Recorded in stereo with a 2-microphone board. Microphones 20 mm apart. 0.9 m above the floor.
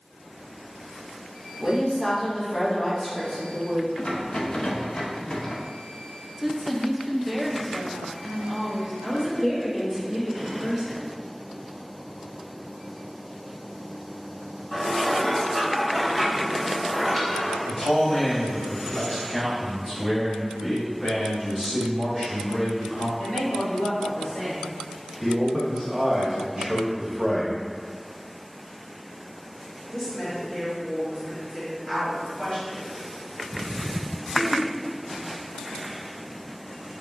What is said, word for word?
William stopped on the further outskirts of the wood. Listen, he's been very special, and always. I was a very insignificant person. A tall man with a flexed countenance, wearing a big badge of city marshal engraved upon it. They may hold you up all the same. He opened his eyes and choked with fright. This man, therefore, was considered out of the question.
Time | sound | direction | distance
1.6 | a woman speaking | 15° left (ahead or behind) | 1.6 m
4.0 | a rattle | 45° left (ahead or behind) | 0.6 m
6.4 | a woman speaking | 5° right (ahead or behind) | 0.5 m
9.0 | a woman speaking | 15° left (ahead or behind) | 1.6 m
14.7 | dishes clattering | 30° left (ahead or behind) | 1.4 m
17.7 | a man speaking | 45° left (ahead or behind) | 2.0 m
23.2 | a woman speaking | 50° left (ahead or behind) | 1.1 m
25.2 | a man speaking | 15° right (ahead or behind) | 1.4 m
29.9 | a woman speaking | 20° left (ahead or behind) | 1.6 m
34.3 | throat clearing | 15° left (ahead or behind) | 1.5 m